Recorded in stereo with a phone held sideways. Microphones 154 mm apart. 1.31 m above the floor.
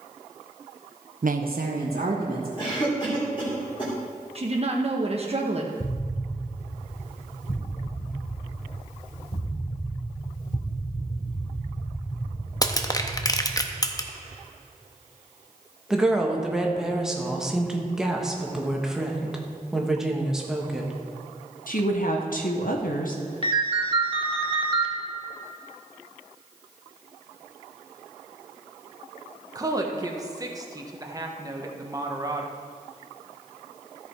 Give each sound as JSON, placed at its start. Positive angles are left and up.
{"t": 1.2, "sound": "a woman speaking", "side_deg": -60, "distance_m": 0.6}
{"t": 2.6, "sound": "a cough", "side_deg": 30, "distance_m": 3.5}
{"t": 4.3, "sound": "a woman speaking", "side_deg": -40, "distance_m": 1.1}
{"t": 5.8, "sound": "an explosion", "side_deg": 55, "distance_m": 2.5}
{"t": 12.6, "sound": "crushing", "side_deg": 25, "distance_m": 0.7}
{"t": 15.9, "sound": "a woman speaking", "side_deg": -5, "distance_m": 1.5}
{"t": 21.7, "sound": "a woman speaking", "side_deg": 65, "distance_m": 1.1}
{"t": 23.4, "sound": "a ringtone", "side_deg": -35, "distance_m": 1.3}
{"t": 29.6, "sound": "a woman speaking", "side_deg": -25, "distance_m": 1.4}